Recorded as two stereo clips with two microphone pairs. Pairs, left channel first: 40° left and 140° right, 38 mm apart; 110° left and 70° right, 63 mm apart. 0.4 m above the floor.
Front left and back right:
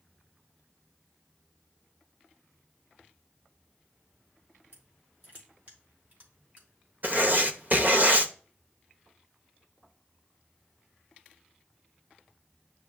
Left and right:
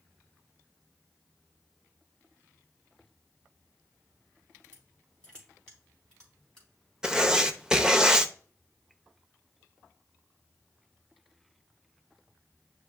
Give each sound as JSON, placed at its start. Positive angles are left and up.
{"t": 4.7, "sound": "crushing", "azimuth_deg": -175, "distance_m": 3.0}
{"t": 7.0, "sound": "writing", "azimuth_deg": -145, "distance_m": 0.7}